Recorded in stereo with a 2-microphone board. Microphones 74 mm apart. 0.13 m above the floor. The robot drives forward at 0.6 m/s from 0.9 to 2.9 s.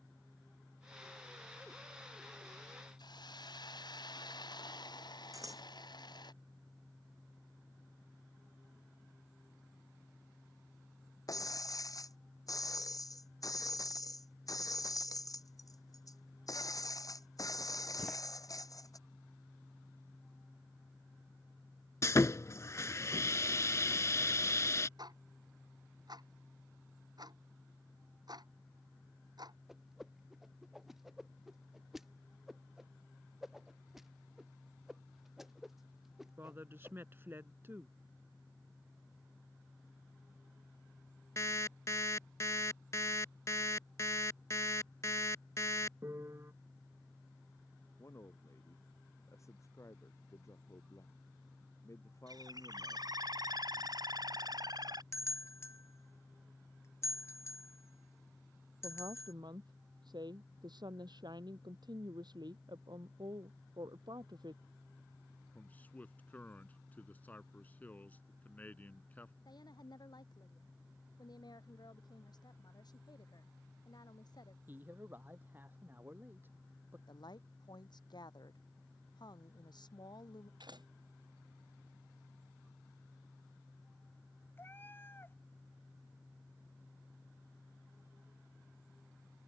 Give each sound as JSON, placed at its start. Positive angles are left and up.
{"t": 3.0, "sound": "a hiss", "side_deg": 70}
{"t": 5.3, "sound": "scissors", "side_deg": -50}
{"t": 11.3, "sound": "breaking glass", "side_deg": 50}
{"t": 18.0, "sound": "a door slam", "side_deg": 15}
{"t": 22.0, "sound": "sawing", "side_deg": 45}
{"t": 25.0, "sound": "ticking", "side_deg": -65}
{"t": 29.7, "sound": "a whoosh", "side_deg": -5}
{"t": 36.4, "sound": "a woman speaking", "side_deg": -30}
{"t": 41.4, "sound": "an alarm clock", "side_deg": 45}
{"t": 46.0, "sound": "a piano", "side_deg": -35}
{"t": 48.0, "sound": "a man speaking", "side_deg": 45}
{"t": 52.3, "sound": "a bird", "side_deg": -60}
{"t": 55.1, "sound": "a bell", "side_deg": 35}
{"t": 58.8, "sound": "a woman speaking", "side_deg": -75}
{"t": 65.5, "sound": "a man speaking", "side_deg": 25}
{"t": 69.5, "sound": "a woman speaking", "side_deg": 65}
{"t": 74.7, "sound": "a man speaking", "side_deg": -25}
{"t": 77.1, "sound": "a woman speaking", "side_deg": 75}
{"t": 80.6, "sound": "scissors", "side_deg": -75}
{"t": 84.6, "sound": "a cat meowing", "side_deg": 30}